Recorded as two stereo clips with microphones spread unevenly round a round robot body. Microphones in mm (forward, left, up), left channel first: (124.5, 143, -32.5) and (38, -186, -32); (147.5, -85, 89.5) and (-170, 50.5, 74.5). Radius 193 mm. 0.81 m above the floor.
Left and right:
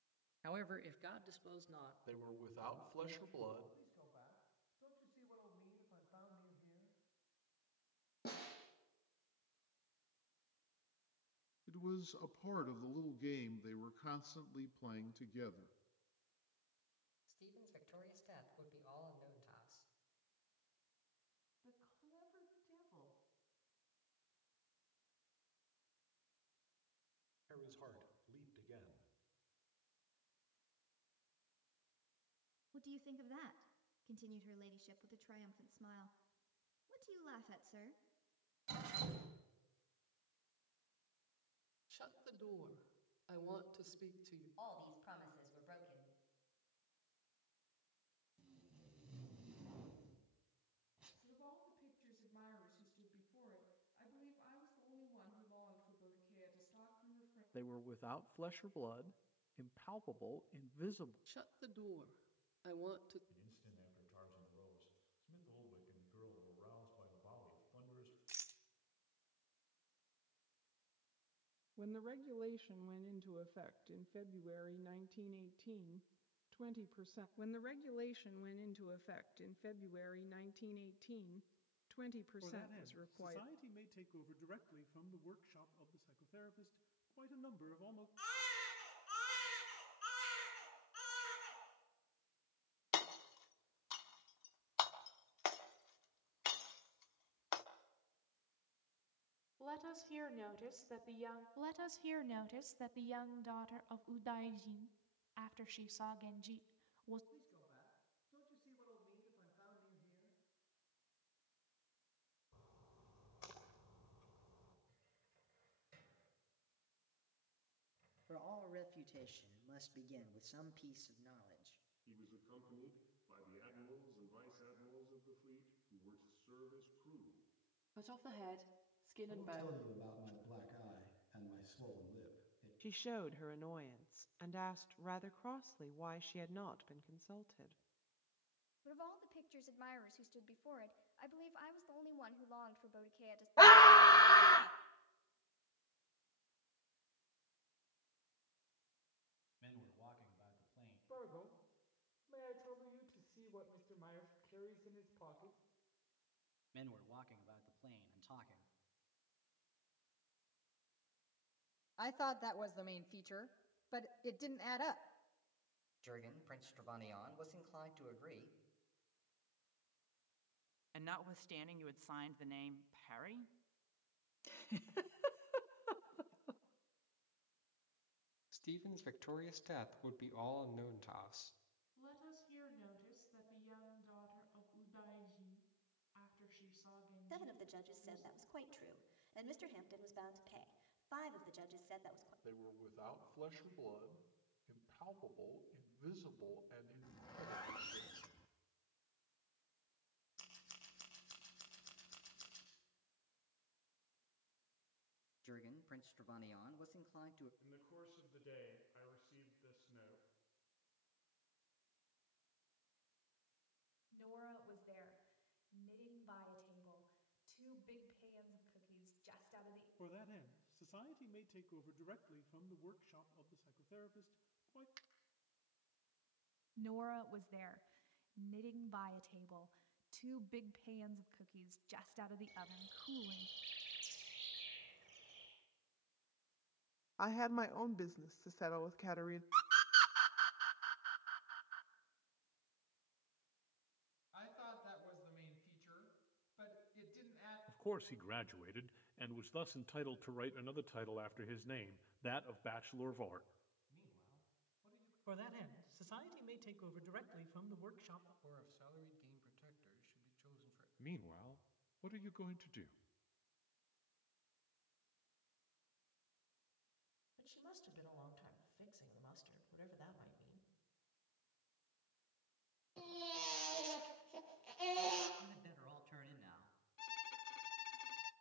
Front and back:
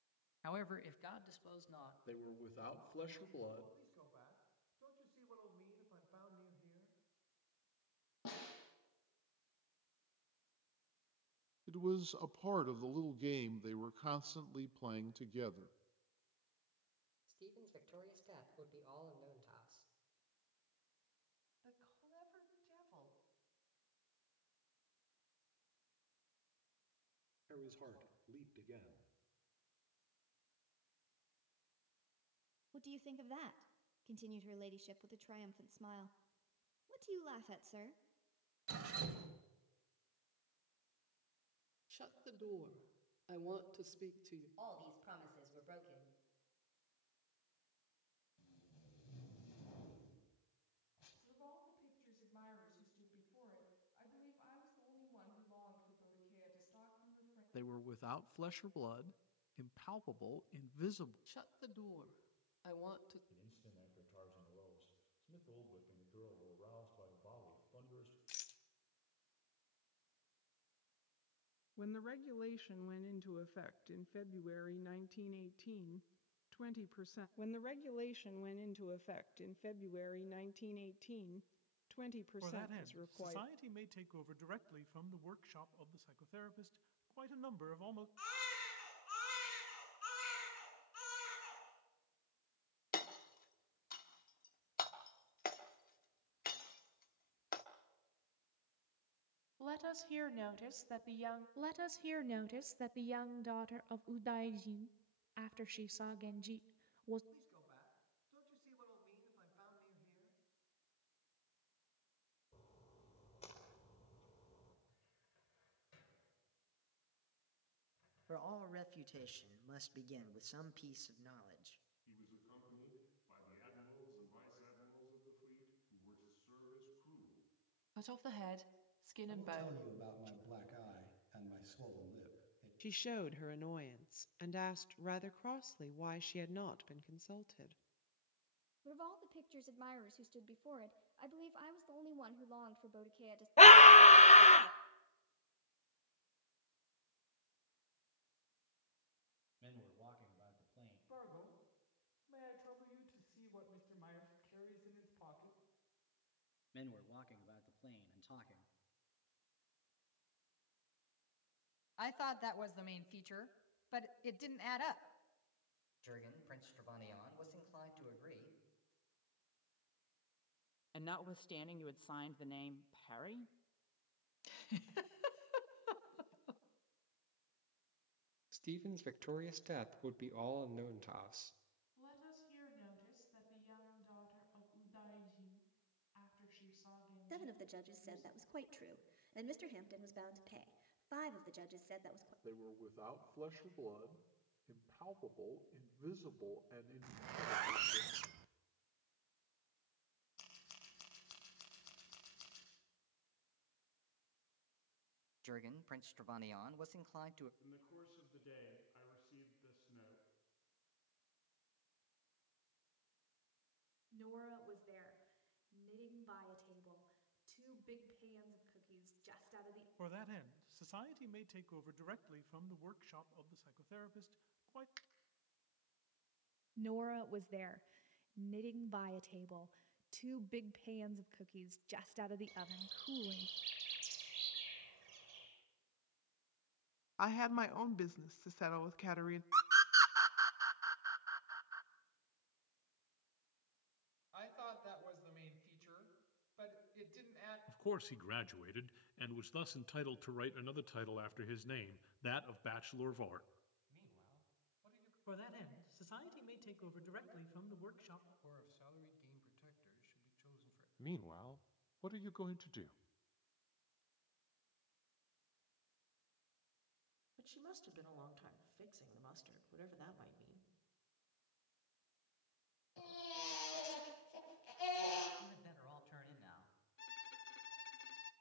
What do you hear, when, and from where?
0.4 s a man speaking: 45° right, 0.7 m
2.1 s a man speaking: 80° right, 3 m
3.7 s a man speaking: 110° left, 3.5 m
8.2 s a snare drum: 15° left, 10 m
11.7 s a man speaking: 100° left, 0.7 m
17.3 s a man speaking: 80° left, 3.5 m
21.6 s a woman speaking: 160° left, 5.5 m
27.5 s a man speaking: 150° right, 3 m
32.7 s a woman speaking: 145° right, 1.2 m
38.7 s dripping: 155° right, 3 m
41.9 s a woman speaking: 135° right, 2.5 m
44.6 s a woman speaking: 85° left, 6.5 m
48.4 s tape being pulled: 20° right, 7 m
51.2 s a woman speaking: 10° left, 5 m
57.5 s a man speaking: 5° right, 0.6 m
61.3 s a woman speaking: 45° right, 1.4 m
63.3 s a man speaking: 50° left, 4 m
68.3 s a rattle: 20° right, 1.0 m
71.8 s a woman speaking: 40° right, 0.5 m
77.4 s a woman speaking: 40° left, 0.6 m
82.4 s a man speaking: 140° left, 1.0 m
88.2 s a baby crying: 25° left, 9 m
92.9 s hammering: 45° left, 1.0 m
99.6 s a woman speaking: 165° left, 1.8 m
101.6 s a woman speaking: 140° right, 1.0 m
107.3 s a man speaking: 155° left, 8 m
112.5 s a splash: 50° left, 4.5 m
114.9 s a cupboard door: 40° right, 4.5 m
118.3 s a man speaking: 165° right, 1.5 m
122.1 s a man speaking: 30° right, 8 m
128.0 s a woman speaking: 170° left, 1.4 m
129.3 s a man speaking: 120° left, 6.5 m
132.8 s a woman speaking: straight ahead, 0.6 m
138.8 s a woman speaking: 85° left, 1.2 m
143.6 s a scream: 15° left, 1.0 m
149.6 s a man speaking: 80° left, 5 m
151.1 s a man speaking: 5° right, 3.5 m
156.7 s a man speaking: 80° right, 2 m
162.0 s a woman speaking: 5° right, 1.2 m
166.0 s a man speaking: 15° right, 4.5 m
170.9 s a woman speaking: 100° right, 0.8 m
174.4 s a giggle: 10° right, 0.9 m
178.5 s a man speaking: 95° left, 1.3 m
182.0 s a woman speaking: 25° left, 7.5 m
187.3 s a woman speaking: 140° right, 2.5 m
192.4 s a man speaking: 125° right, 2.5 m
197.0 s a zipper: 155° left, 0.7 m
200.4 s scissors: 20° left, 7 m
205.4 s a man speaking: 135° left, 0.9 m
207.6 s a man speaking: 25° left, 3 m
214.1 s a woman speaking: 105° left, 3 m
220.0 s a man speaking: 150° left, 1.1 m
225.0 s a finger snap: 150° right, 1.3 m
226.8 s a woman speaking: 140° right, 0.7 m
232.5 s a bird: 175° right, 6 m
237.2 s a woman speaking: 5° right, 0.6 m
239.5 s a scream: 125° right, 1.1 m
244.3 s a woman speaking: 125° left, 4.5 m
247.7 s a man speaking: 5° right, 0.8 m
253.9 s a man speaking: 155° left, 7 m
255.3 s a man speaking: 70° right, 3 m
258.4 s a man speaking: 60° right, 3 m
261.0 s a man speaking: 45° left, 0.7 m
267.4 s a woman speaking: 115° left, 3 m
273.0 s a baby crying: 10° right, 9.5 m
275.4 s a man speaking: 40° right, 5 m
277.0 s a violin: 35° left, 0.7 m